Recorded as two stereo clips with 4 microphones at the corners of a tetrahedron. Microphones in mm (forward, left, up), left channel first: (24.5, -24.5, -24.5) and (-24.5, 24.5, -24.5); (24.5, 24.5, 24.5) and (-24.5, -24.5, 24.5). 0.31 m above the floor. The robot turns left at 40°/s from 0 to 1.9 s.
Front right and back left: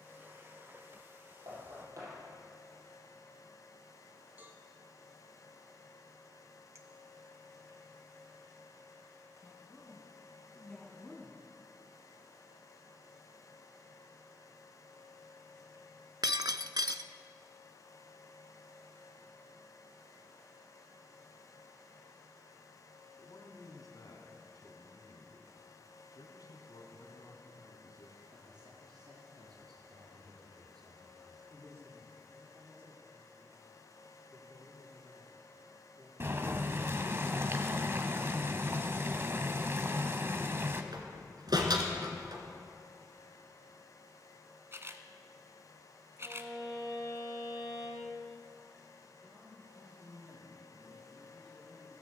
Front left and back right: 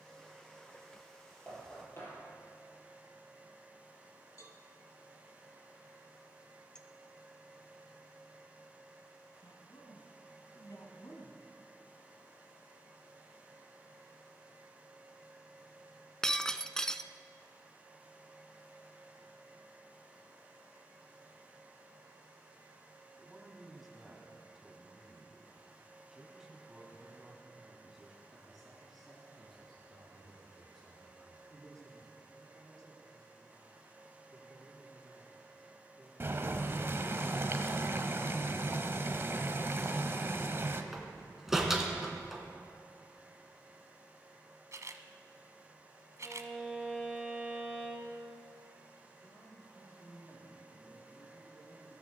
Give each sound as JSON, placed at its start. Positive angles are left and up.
{"t": 1.5, "sound": "knocking", "azimuth_deg": 110, "distance_m": 7.5}
{"t": 4.4, "sound": "a cowbell", "azimuth_deg": 75, "distance_m": 1.4}
{"t": 6.8, "sound": "a clink", "azimuth_deg": 120, "distance_m": 1.1}
{"t": 9.4, "sound": "a woman speaking", "azimuth_deg": 35, "distance_m": 2.5}
{"t": 16.2, "sound": "breaking glass", "azimuth_deg": 125, "distance_m": 0.5}
{"t": 23.2, "sound": "a man speaking", "azimuth_deg": -50, "distance_m": 2.5}
{"t": 28.3, "sound": "a man speaking", "azimuth_deg": 130, "distance_m": 5.0}
{"t": 31.5, "sound": "a man speaking", "azimuth_deg": -170, "distance_m": 4.0}
{"t": 36.2, "sound": "boiling", "azimuth_deg": 180, "distance_m": 1.1}
{"t": 40.9, "sound": "a door slam", "azimuth_deg": 140, "distance_m": 2.0}
{"t": 44.7, "sound": "a camera shutter", "azimuth_deg": -175, "distance_m": 0.9}
{"t": 46.2, "sound": "a violin", "azimuth_deg": -40, "distance_m": 4.0}
{"t": 49.1, "sound": "a man speaking", "azimuth_deg": 50, "distance_m": 7.5}